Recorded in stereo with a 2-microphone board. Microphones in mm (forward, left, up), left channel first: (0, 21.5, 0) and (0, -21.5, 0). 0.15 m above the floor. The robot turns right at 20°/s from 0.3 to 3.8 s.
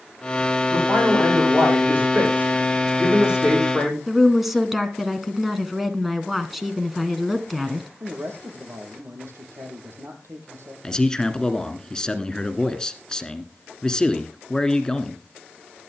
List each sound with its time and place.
0.7 s a man speaking: 75° right, 8.5 m; by 4.0 s 10° right, 8.5 m
4.1 s a woman speaking: 5° right (ahead or behind), 1.6 m
8.0 s a man speaking: 75° right (ahead or behind), 4.5 m
10.8 s a man speaking: 15° left (ahead or behind), 1.8 m